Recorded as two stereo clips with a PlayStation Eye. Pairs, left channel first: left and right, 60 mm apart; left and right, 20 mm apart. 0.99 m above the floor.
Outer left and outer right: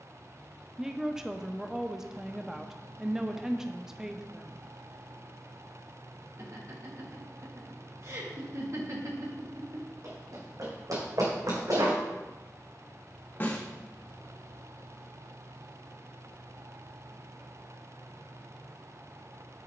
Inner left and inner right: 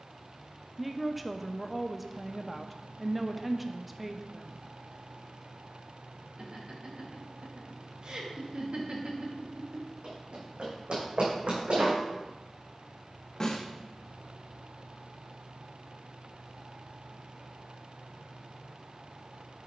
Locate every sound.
0.8 s a woman speaking: 10° right (ahead or behind), 0.6 m
6.4 s laughter: 55° right (ahead or behind), 1.7 m
10.0 s running footsteps: 65° right (ahead or behind), 3 m; by 12.0 s 75° right (ahead or behind), 4 m
13.4 s a snare drum: 35° left (ahead or behind), 1.5 m